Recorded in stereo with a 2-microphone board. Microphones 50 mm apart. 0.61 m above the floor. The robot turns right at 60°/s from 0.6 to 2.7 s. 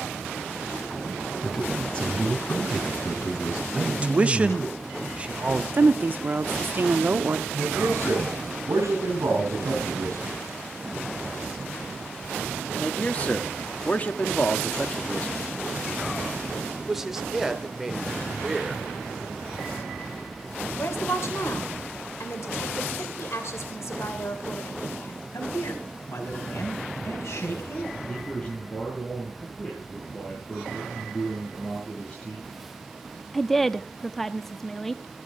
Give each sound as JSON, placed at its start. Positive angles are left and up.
{"t": 1.4, "sound": "a man speaking", "azimuth_deg": -15, "distance_m": 4.5}
{"t": 3.7, "sound": "a man speaking", "side_deg": -25, "distance_m": 0.8}
{"t": 5.7, "sound": "a woman speaking", "side_deg": -45, "distance_m": 0.9}
{"t": 7.5, "sound": "a man speaking", "side_deg": -80, "distance_m": 5.5}
{"t": 12.8, "sound": "a man speaking", "side_deg": 30, "distance_m": 0.9}
{"t": 16.8, "sound": "a man speaking", "side_deg": -5, "distance_m": 1.6}
{"t": 20.8, "sound": "a woman speaking", "side_deg": 65, "distance_m": 2.5}
{"t": 25.3, "sound": "a man speaking", "side_deg": 80, "distance_m": 5.0}
{"t": 27.9, "sound": "a man speaking", "side_deg": 25, "distance_m": 8.5}
{"t": 33.3, "sound": "a woman speaking", "side_deg": 5, "distance_m": 0.6}